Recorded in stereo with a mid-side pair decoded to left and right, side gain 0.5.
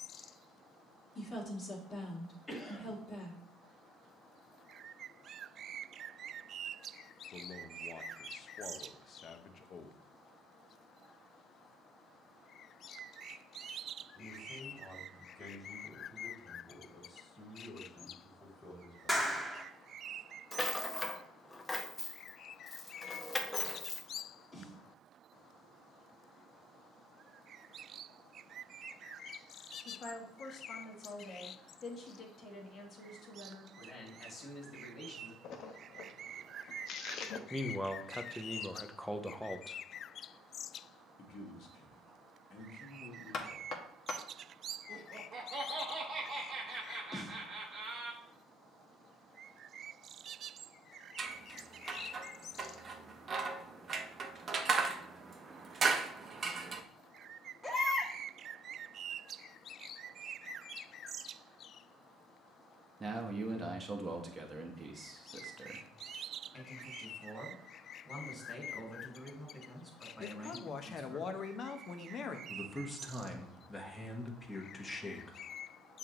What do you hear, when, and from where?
1.1 s a woman speaking: 40° left, 1.5 m
2.5 s a cough: 10° left, 2 m
7.3 s a man speaking: 50° left, 0.6 m
14.2 s a man speaking: 10° left, 2.0 m
19.1 s a clap: 10° left, 1.4 m
20.5 s a rattle: 20° left, 0.6 m
24.5 s a snare drum: 25° left, 1.8 m
29.9 s a woman speaking: 45° left, 1.2 m
33.8 s a man speaking: 40° left, 1.7 m
35.4 s a splash: 65° left, 0.6 m
37.5 s a man speaking: straight ahead, 0.6 m
41.2 s a man speaking: 55° left, 1.1 m
43.3 s knocking: 50° left, 0.9 m
44.9 s laughter: 55° right, 0.8 m
47.1 s a snare drum: 10° left, 0.6 m
51.2 s scissors: 40° right, 0.6 m
57.6 s a baby crying: 15° left, 1.4 m
63.0 s a man speaking: 25° right, 0.8 m
66.5 s a man speaking: 5° left, 2 m
70.2 s a man speaking: 50° left, 0.7 m
72.5 s a man speaking: 15° left, 1.1 m